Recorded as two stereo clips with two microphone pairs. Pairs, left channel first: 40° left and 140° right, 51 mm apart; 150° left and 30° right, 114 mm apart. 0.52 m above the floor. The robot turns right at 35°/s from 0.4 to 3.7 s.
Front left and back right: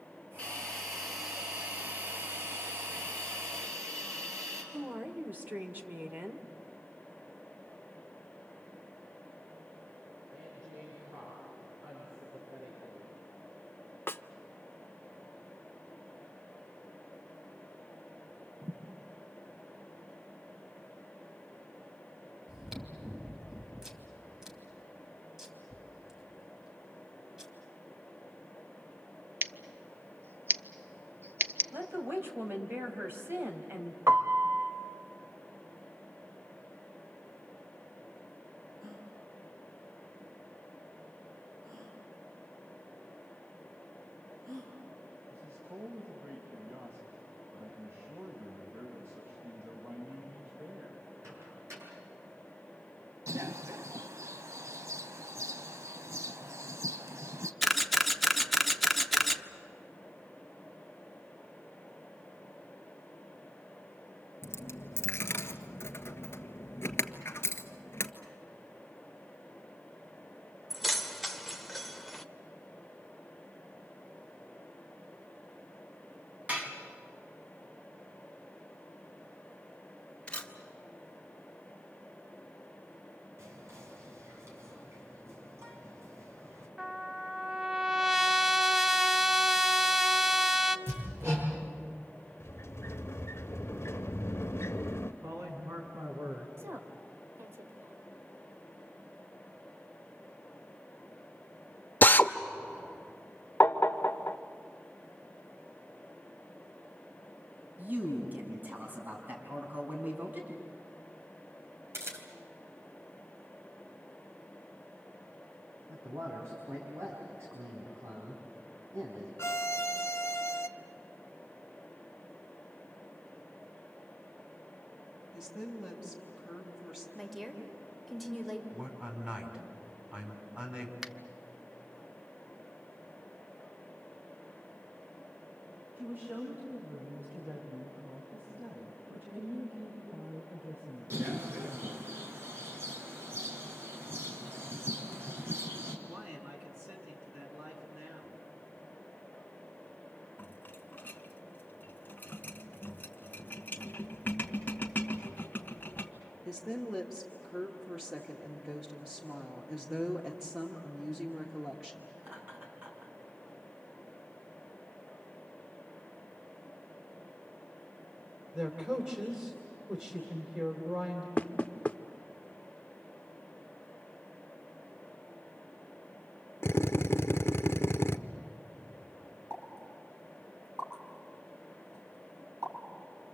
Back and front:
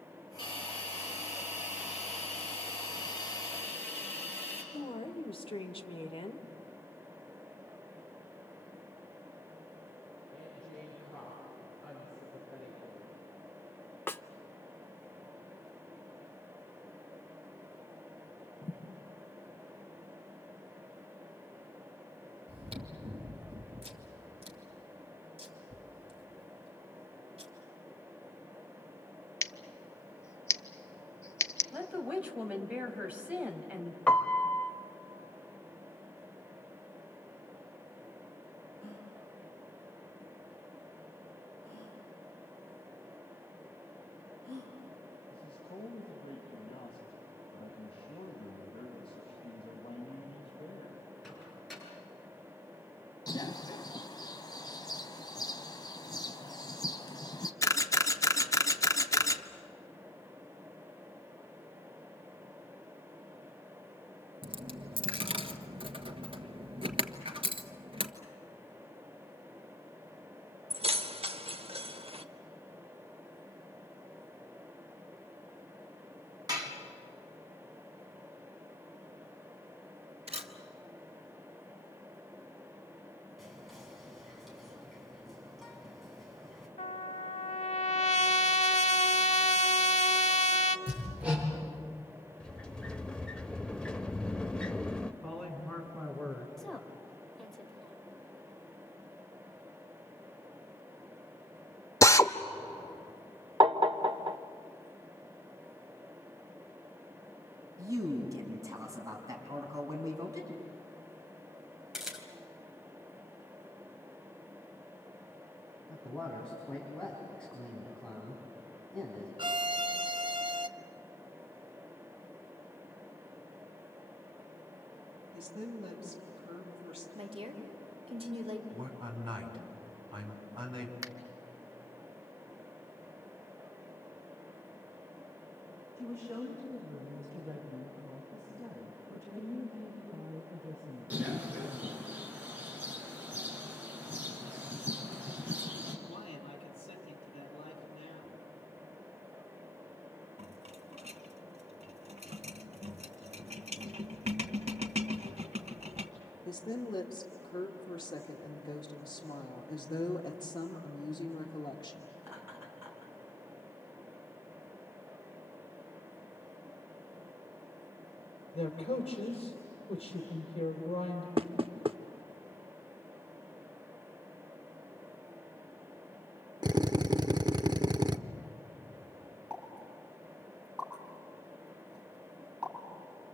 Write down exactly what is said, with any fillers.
Who are you, strange maiden? Let the witch woman bear her sin and... You didn't tell us about that article when we voted. But the water's quite wet, exclaimed the clown. And it... His thin lips curved for... My dear, continue late. What a night. I'm unable... He was shown into the room Mister Redmond called the study, which communicated by addressing Why am I consenting to that life now? His thin lips curved for a second in the ghost of a smile, as though at some amusing recollection. Their coaches, which you can hear grinding.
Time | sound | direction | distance
0.4 | a hiss | 110° left | 5.5 m
4.7 | a woman speaking | straight behind | 1.6 m
10.3 | a woman speaking | 125° right | 7 m
14.1 | a snare drum | 80° left | 0.5 m
18.6 | a thud | 155° right | 3 m
22.5 | chewing | 60° right | 2.5 m
29.4 | scissors | 145° right | 0.6 m
31.7 | a woman speaking | 105° right | 3.5 m
34.1 | a piano | 125° right | 1.5 m
38.8 | a gasp | 150° right | 6 m
45.3 | a man speaking | 170° right | 3 m
51.2 | a microwave | 120° right | 8.5 m
53.3 | a bird | 155° right | 1.2 m
57.6 | a camera shutter | 135° left | 0.9 m
64.4 | a dropped coin | 10° left | 1.4 m
70.7 | keys jangling | 50° right | 1.0 m
76.5 | dishes clattering | 85° right | 3.5 m
80.3 | a camera shutter | 25° right | 2 m
83.4 | whispering | 120° right | 5.5 m
86.8 | a trumpet | 140° left | 0.8 m
90.9 | hammering | 105° right | 8 m
92.4 | a sliding door | 65° left | 0.9 m
95.2 | a man speaking | 125° right | 4.5 m
96.6 | a woman speaking | 120° right | 1.9 m
102.0 | a drill | 90° left | 0.9 m
103.6 | tapping | 5° left | 1.2 m
107.8 | a man speaking | 90° right | 4 m
111.9 | a camera shutter | 115° right | 3 m
115.9 | a man speaking | 125° right | 4.5 m
119.4 | a violin | 15° left | 0.8 m
125.3 | a woman speaking | 65° right | 3 m
127.2 | a woman speaking | 50° right | 2.5 m
128.7 | a man speaking | 75° right | 5 m
131.0 | a finger snap | 70° right | 0.8 m
136.0 | a woman speaking | 95° right | 3.5 m
141.1 | a bird | 105° right | 4 m
146.1 | a man speaking | 170° right | 5 m
150.4 | a rattle | 10° right | 1.4 m
156.4 | a woman speaking | 150° left | 1.5 m
162.2 | laughter | 95° right | 5.5 m
168.5 | a man speaking | 160° left | 2.5 m
171.4 | knocking | 20° right | 0.8 m
176.6 | a drill | 15° left | 0.6 m
179.5 | a pop | 105° right | 4 m